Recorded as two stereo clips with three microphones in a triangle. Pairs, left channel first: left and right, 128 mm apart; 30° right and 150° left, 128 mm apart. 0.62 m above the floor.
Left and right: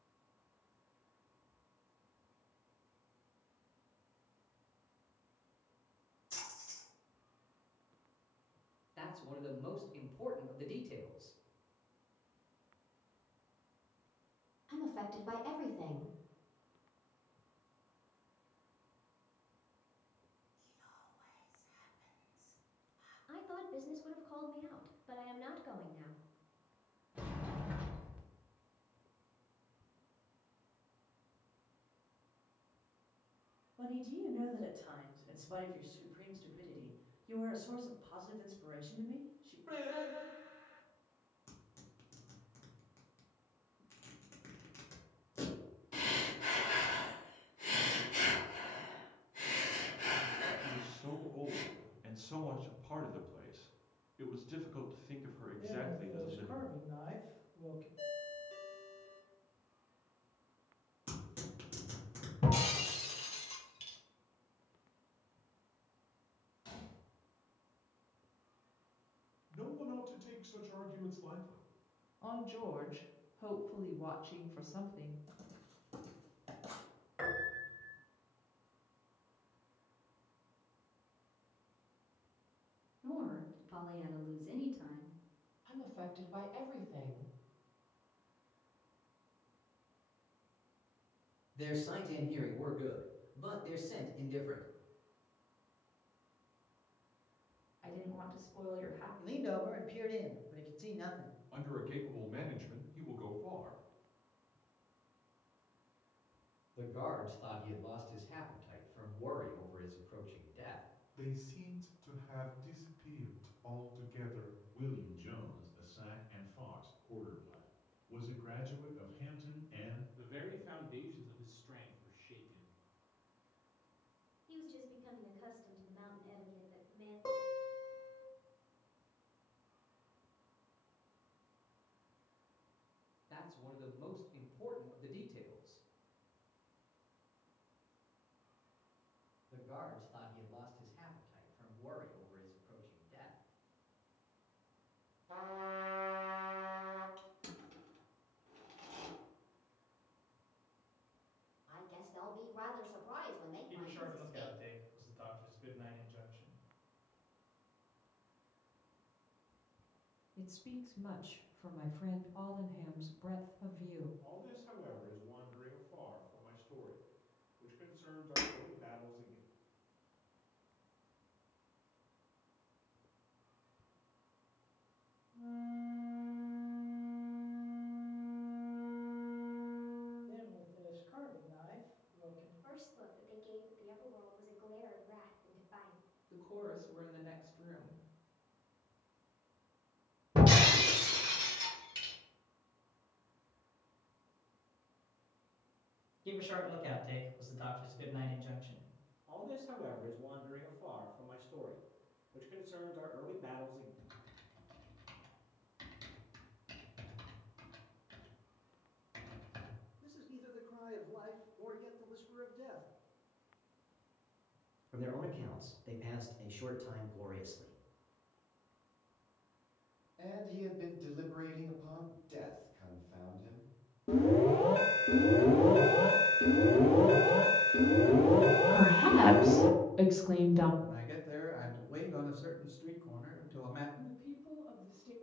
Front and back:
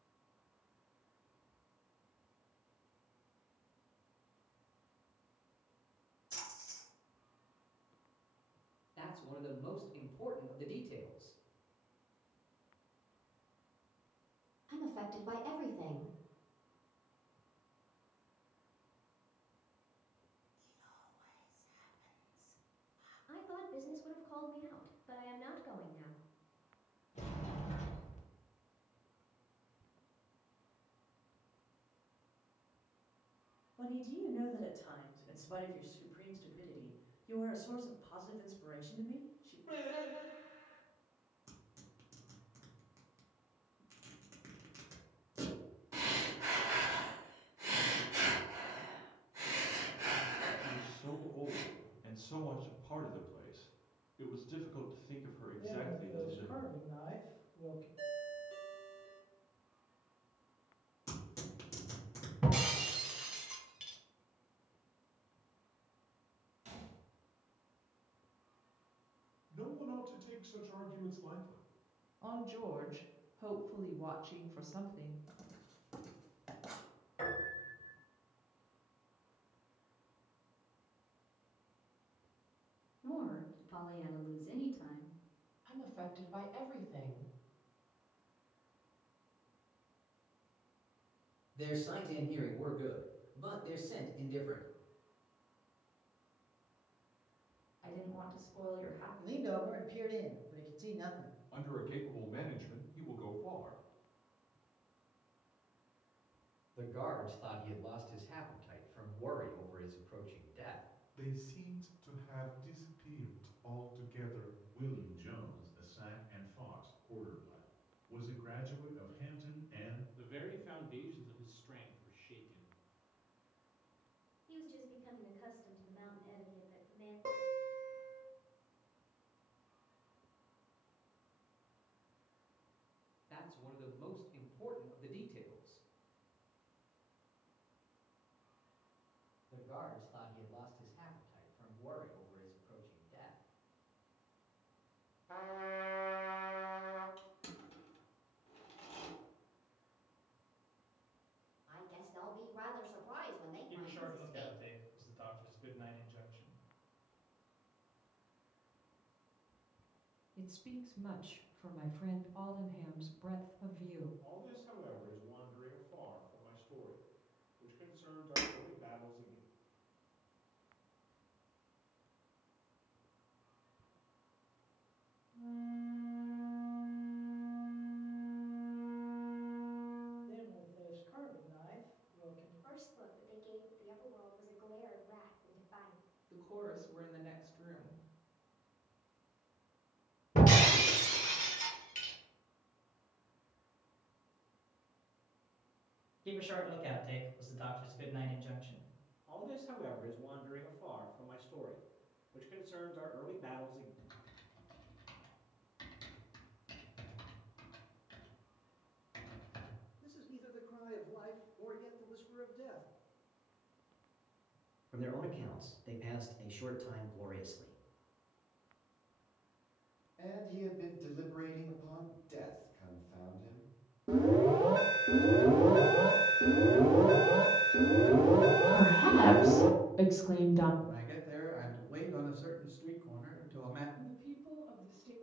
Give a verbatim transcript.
That's one of the most important of the details. I'm affected by everything. It always happens. I thought business would have called me out, but I am not going now. Bunny, do you know that at times, in spite of your supreme stupidity, you are a source of positive inspiration to me? She... She was so old, and so much a part of the place. It was difficult to think of her exactly if as a living... carving knife will... No one ought to take such arguments lightly. On George, hopefully watching for something. Or did Pollyanna lose any time? I'm affected by everything. Their sight and hearing were good, but their scent indifferent. I didn't want to spoil your happy... He leaned over and peered in, but he could see nothing. Under a capable management, he will go far. The guards thought he had lost his appetite from worry over his approaching death. They seemed to have disappeared altogether. William Jones, a Sack and Fox quarterback, was a graduate of Hampton and... The very foundations of his strength were shaken. He was just becoming accustomed to the mountain etiquette that commands... That's one of the most important of the details. The guards thought he had lost his appetite from worry over his approaching death. I guess they'll be rather surprised when they Keep find a sharp lookout, Dick, was the doctor's goodnight injunction. It speaks much for my friend Aldenham's breadth of view. All this, however, is wandering afar from my story, which concerns our early battles against... Then with this carving knife, we'll... The first look that they gave at the upper world was a glare of wrath and defiance. The chorus were in the next room. Keep a sharp lookout, Dick, was the doctor's goodnight injunction. All this, however, is wandering afar from my story, which concerns our early battles against... This is neither the cry of life, nor yet the whisper of death. From their own accounts, they passed a short time gloriously. And he had been deliberating upon death, confound him. Perhaps, exclaimed Doc. When I get there, I'm to wait on a certain street corner until a man... The people of the state...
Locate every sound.
6.3 s a splash: 115° left, 1.7 m
9.0 s a man speaking: straight ahead, 1.0 m
14.7 s a woman speaking: 165° left, 1.1 m
20.6 s whispering: straight behind, 0.9 m
23.3 s a woman speaking: 15° left, 0.6 m
27.1 s a sliding door: 10° right, 0.5 m
33.8 s a woman speaking: 80° right, 1.0 m
39.7 s singing: 15° right, 0.8 m
41.5 s tearing paper: 125° left, 0.7 m
45.9 s breathing: 85° left, 0.9 m
50.6 s a man speaking: 10° right, 0.7 m
55.6 s a man speaking: straight ahead, 0.9 m
58.0 s a ringtone: 115° left, 0.6 m
61.1 s tearing paper: 40° right, 1.1 m
62.4 s breaking glass: 70° left, 0.7 m
66.7 s a gunshot: 140° left, 0.6 m
69.5 s a man speaking: 110° left, 1.0 m
72.2 s a woman speaking: 130° left, 0.5 m
75.3 s writing: 125° right, 0.9 m
77.2 s a piano: 5° right, 0.8 m
83.0 s a woman speaking: 15° right, 1.1 m
85.7 s a woman speaking: 80° left, 1.5 m
91.5 s a man speaking: 110° left, 1.8 m
97.8 s a woman speaking: 10° left, 1.8 m
99.2 s a man speaking: 170° left, 0.6 m
101.5 s a man speaking: 10° right, 1.1 m
106.8 s a man speaking: 70° left, 1.2 m
111.2 s a man speaking: 40° left, 1.2 m
114.7 s a man speaking: 85° left, 1.7 m
120.2 s a man speaking: 135° right, 0.9 m
124.5 s a woman speaking: 100° right, 1.2 m
127.2 s a guitar: 145° left, 0.7 m
133.3 s a man speaking: 40° left, 0.7 m
139.5 s a man speaking: straight ahead, 1.7 m
145.3 s a trumpet: 100° right, 0.6 m
147.2 s crushing: 70° right, 0.7 m
151.7 s a woman speaking: 105° left, 1.8 m
153.7 s a man speaking: 165° right, 1.2 m
160.4 s a woman speaking: 85° left, 0.5 m
164.2 s a man speaking: 155° left, 1.2 m
168.4 s breaking glass: 150° right, 0.6 m
175.3 s a flute: 45° left, 1.2 m
180.3 s a man speaking: 40° left, 1.2 m
182.6 s a woman speaking: 25° left, 1.7 m
186.3 s a woman speaking: 65° left, 1.2 m
190.3 s breaking glass: 40° right, 0.9 m
196.2 s a man speaking: 75° left, 1.4 m
199.3 s a man speaking: 130° right, 0.8 m
204.0 s typing on a keyboard: 60° right, 0.6 m
210.0 s a man speaking: 65° right, 1.1 m
214.9 s a man speaking: 140° right, 0.8 m
220.2 s a man speaking: 85° right, 1.4 m
224.1 s an alarm: 100° left, 0.6 m
228.7 s a woman speaking: 5° left, 0.7 m
230.8 s a man speaking: 110° left, 0.8 m
234.0 s a woman speaking: 125° left, 0.9 m